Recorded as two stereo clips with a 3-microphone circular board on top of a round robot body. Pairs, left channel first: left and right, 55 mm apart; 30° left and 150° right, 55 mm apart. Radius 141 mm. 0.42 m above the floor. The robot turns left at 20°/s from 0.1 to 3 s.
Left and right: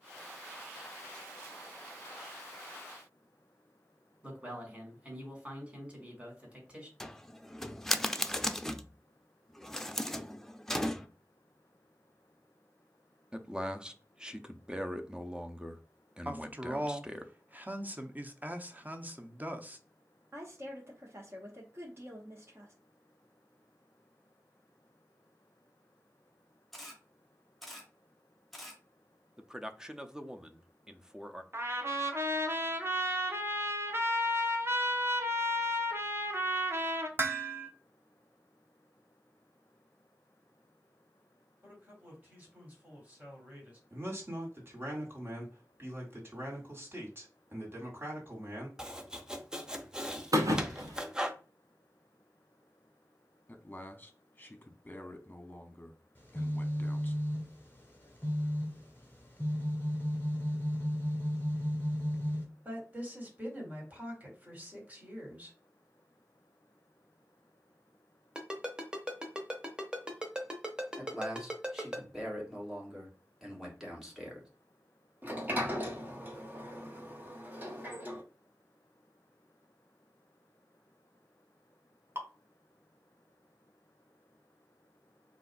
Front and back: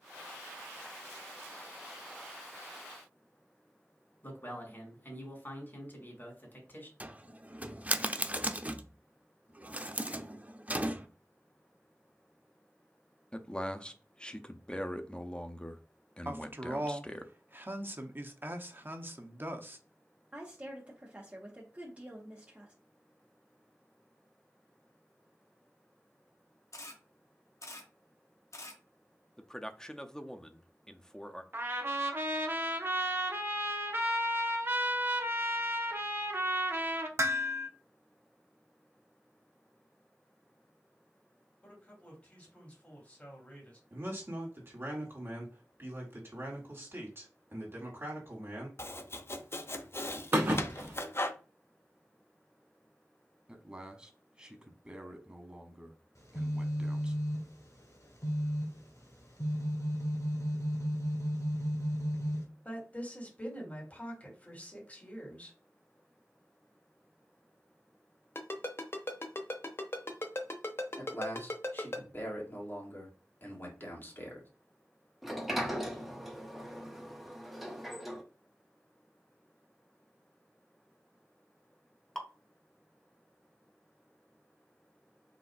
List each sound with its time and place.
4.2 s a man speaking: 20° right, 2.5 m
7.0 s a cupboard door: 170° left, 0.6 m
13.3 s a man speaking: 25° right, 0.8 m
16.2 s a man speaking: 130° right, 1.0 m
20.3 s a woman speaking: 95° right, 1.3 m
26.7 s a camera shutter: straight ahead, 1.0 m
29.4 s a man speaking: 30° right, 0.7 m
31.5 s a trumpet: 115° right, 1.1 m
37.2 s dishes clattering: 135° right, 1.2 m
41.6 s a man speaking: 35° right, 2.0 m
43.9 s a man speaking: 125° right, 2 m
48.8 s chopping: 15° right, 0.6 m
50.3 s a thud: 100° right, 0.8 m
53.5 s a man speaking: 150° left, 0.9 m
56.1 s a phone buzzing: 35° left, 2 m
62.6 s a woman speaking: 30° right, 2 m
68.3 s a ringtone: 15° right, 0.9 m
71.0 s a man speaking: 10° right, 2 m
75.2 s a sliding door: 65° right, 1.5 m
82.2 s dripping: 55° right, 1.3 m